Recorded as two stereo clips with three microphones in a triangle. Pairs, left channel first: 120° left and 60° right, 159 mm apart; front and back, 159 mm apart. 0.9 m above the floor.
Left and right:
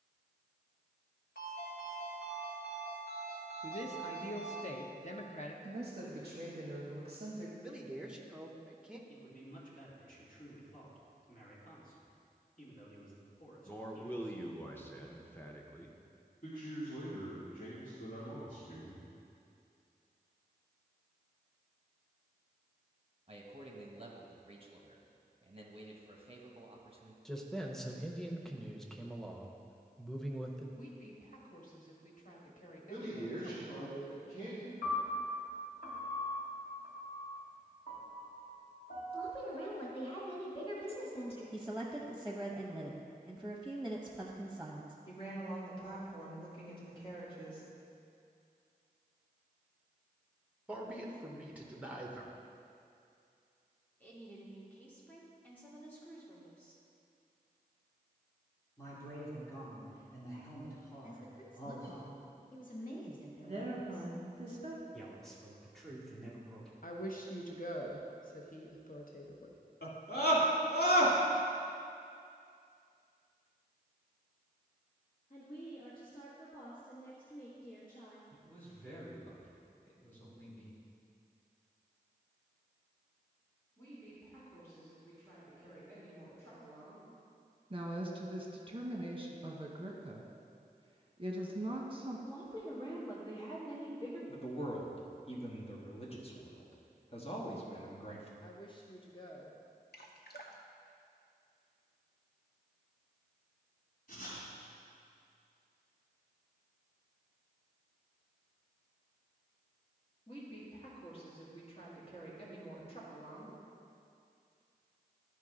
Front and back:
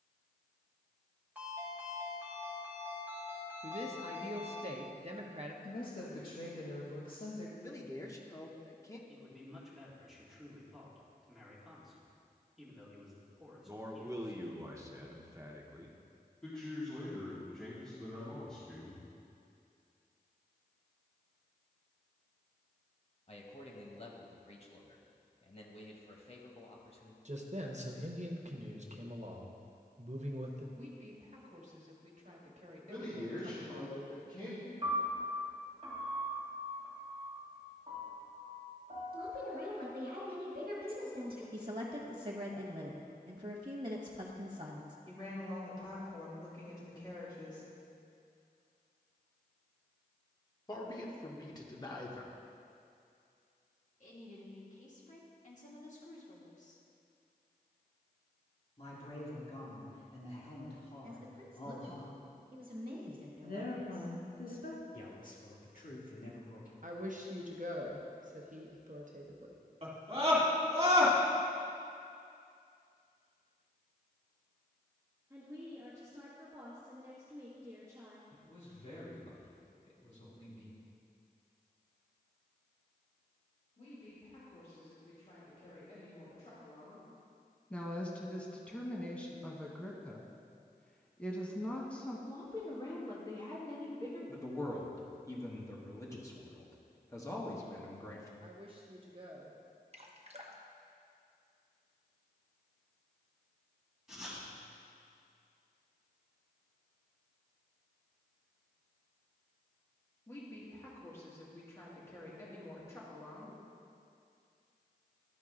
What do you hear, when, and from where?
1.4 s a ringtone: 100° left, 2 m
3.6 s a man speaking: 145° left, 0.7 m
5.6 s a woman speaking: 20° right, 0.9 m
7.6 s a man speaking: 15° left, 0.7 m
9.1 s a man speaking: 90° left, 2 m
13.7 s a man speaking: 170° left, 0.7 m
16.4 s a man speaking: 85° left, 1.6 m
23.3 s a man speaking: 25° right, 1.0 m
27.2 s a man speaking: 155° right, 0.6 m
30.8 s a woman speaking: 145° left, 1.5 m
32.9 s a man speaking: 65° left, 1.9 m
34.8 s a piano: 130° left, 1.9 m
39.1 s a woman speaking: 170° left, 1.3 m
41.5 s a woman speaking: 150° right, 0.8 m
45.0 s a woman speaking: 65° left, 3 m
50.7 s a man speaking: 10° left, 0.9 m
54.0 s a woman speaking: 40° left, 1.7 m
58.8 s a man speaking: 50° left, 1.8 m
61.0 s a woman speaking: 155° left, 1.4 m
63.4 s a woman speaking: 15° right, 1.8 m
64.9 s a man speaking: 30° left, 1.8 m
66.8 s a woman speaking: 145° left, 0.7 m
69.8 s a scream: 130° left, 1.9 m
75.3 s a woman speaking: 110° left, 1.4 m
78.3 s a man speaking: 40° left, 3 m
83.8 s a woman speaking: 50° left, 2.5 m
87.7 s a woman speaking: 75° right, 0.9 m
92.3 s a woman speaking: 65° left, 1.7 m
94.3 s a man speaking: 70° left, 1.3 m
98.4 s a woman speaking: 155° left, 0.6 m
99.9 s dripping: 130° left, 0.7 m
104.1 s writing: 95° left, 2.5 m
110.3 s a woman speaking: 70° left, 1.9 m